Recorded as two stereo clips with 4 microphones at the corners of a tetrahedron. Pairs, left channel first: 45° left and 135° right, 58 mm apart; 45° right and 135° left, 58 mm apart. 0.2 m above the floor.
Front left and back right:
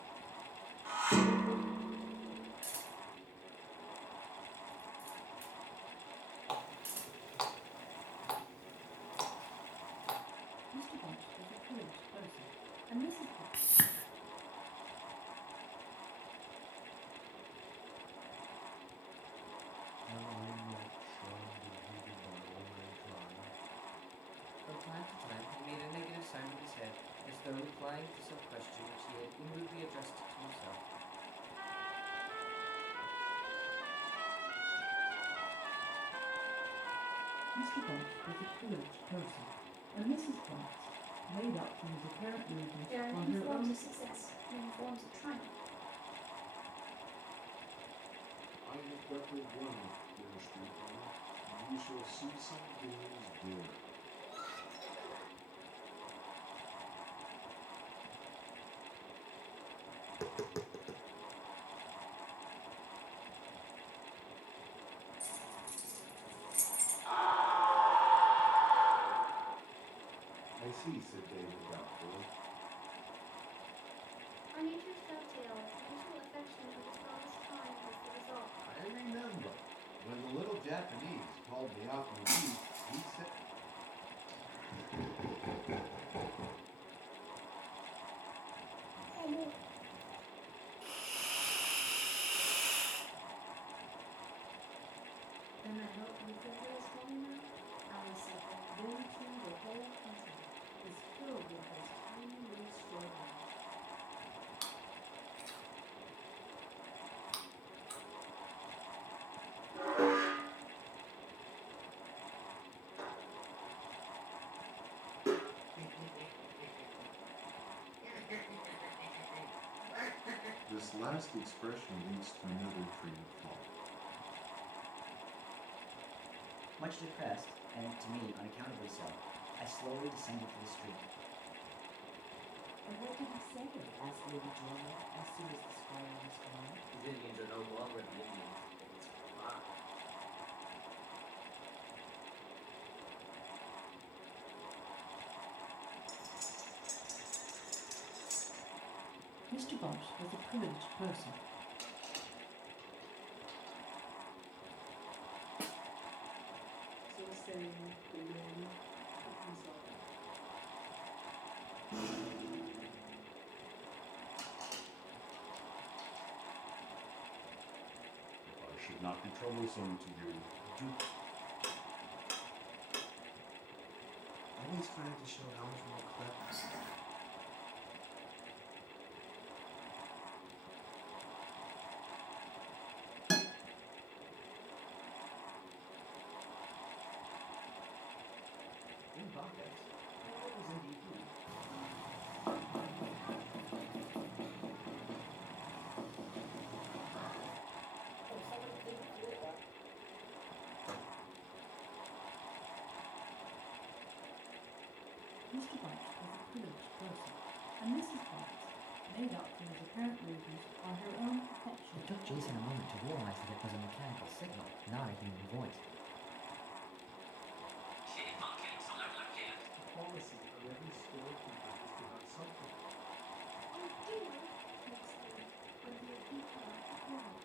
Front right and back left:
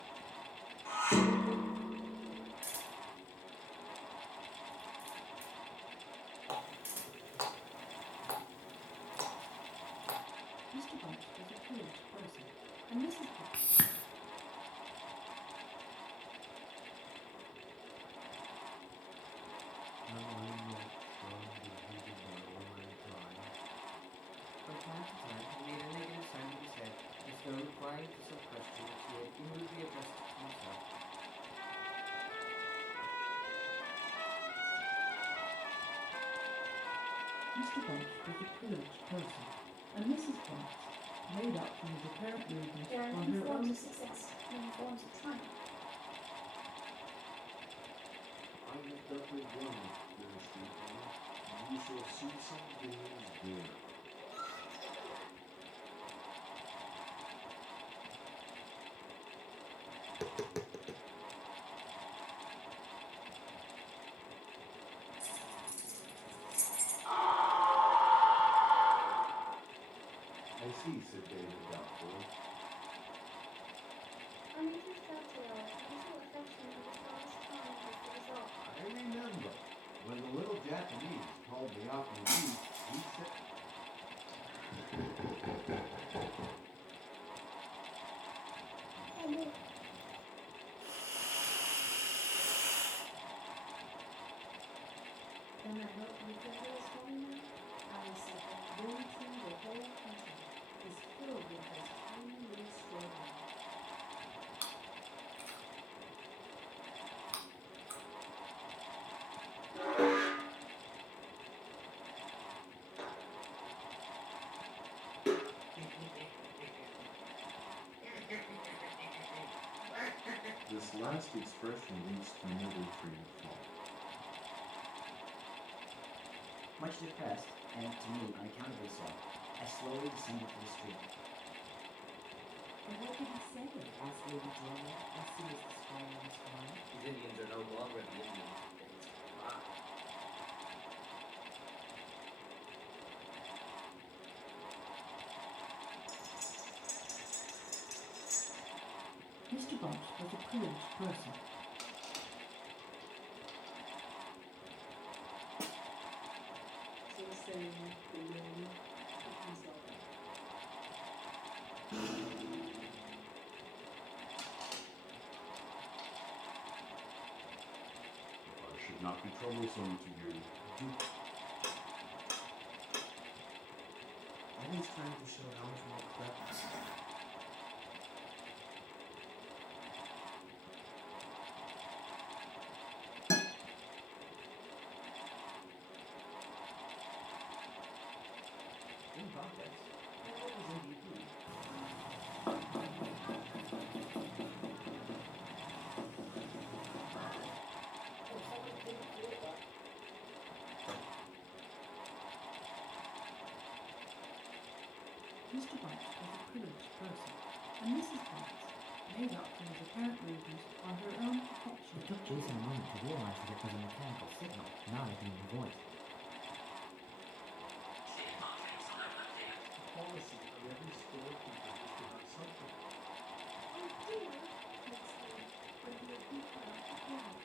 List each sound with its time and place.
0.8 s dishes clattering: 85° right, 1.7 m
2.6 s a camera shutter: 175° right, 2 m
6.5 s a running tap: 115° left, 1.4 m
10.7 s a woman speaking: 135° right, 1.2 m
13.5 s a whoosh: 5° left, 0.5 m
20.0 s a man speaking: 35° right, 1.1 m
24.7 s a man speaking: 25° right, 1.1 m
31.6 s a trumpet: 85° right, 1.1 m
37.5 s a woman speaking: 30° left, 1.8 m
42.9 s a woman speaking: 55° right, 3.5 m
48.6 s a man speaking: 30° right, 2 m
54.2 s laughter: 50° right, 3 m
60.1 s tapping: 50° left, 0.7 m
65.2 s keys jangling: 85° right, 2.5 m
67.0 s a scream: 80° left, 1.3 m
70.6 s a man speaking: 110° right, 3 m
74.5 s a woman speaking: 135° left, 2.5 m
78.6 s a man speaking: 45° right, 1.3 m
82.2 s breaking glass: 5° left, 2.5 m
84.3 s laughter: 80° left, 1.9 m
89.0 s a child speaking: 80° left, 0.8 m
90.8 s a hiss: 130° left, 1.6 m
95.6 s a woman speaking: 55° right, 3 m
98.7 s a woman speaking: 80° right, 2.5 m
104.6 s chewing: 115° left, 1.3 m
109.7 s dishes clattering: 135° right, 2 m
115.8 s laughter: 125° right, 2.5 m
120.7 s a man speaking: 45° right, 2 m
126.8 s a man speaking: 85° right, 1.2 m
132.8 s a woman speaking: 175° left, 1.2 m
136.9 s a man speaking: 30° left, 2.5 m
146.1 s cutlery clinking: 45° right, 2.5 m
149.5 s a woman speaking: 135° left, 1.3 m
151.8 s crushing: 140° right, 1.4 m
155.6 s a snare drum: 170° left, 1.3 m
157.1 s a woman speaking: 125° left, 2.5 m
161.9 s a rattle: 55° left, 2.5 m
164.4 s crushing: 120° right, 3 m
168.5 s a man speaking: 20° right, 1.3 m
171.0 s ticking: 100° left, 1.8 m
174.6 s a man speaking: 125° left, 1.8 m
176.4 s whispering: 65° right, 3 m
183.3 s a guitar: 35° right, 1.8 m
189.1 s a man speaking: 5° right, 1.8 m
191.5 s knocking: 15° right, 1.9 m
198.3 s a microwave: 5° left, 1.3 m
200.9 s a microwave: 155° right, 1.9 m
205.5 s a woman speaking: 125° right, 1.3 m
211.9 s a man speaking: 115° left, 1.1 m
218.1 s whispering: 35° right, 1.7 m
219.8 s a man speaking: 155° right, 1.7 m
223.7 s a woman speaking: 35° right, 1.7 m